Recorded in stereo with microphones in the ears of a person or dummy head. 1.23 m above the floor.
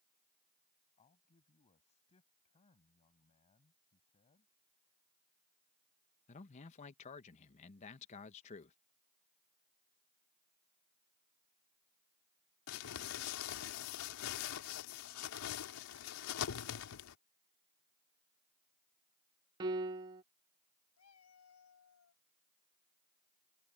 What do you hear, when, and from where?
1.0 s a man speaking: 30° left (ahead or behind)
6.3 s a man speaking: 35° left (ahead or behind)
12.7 s crumpling: 80° left
19.6 s a piano: 20° right (ahead or behind)
21.0 s a cat meowing: 85° left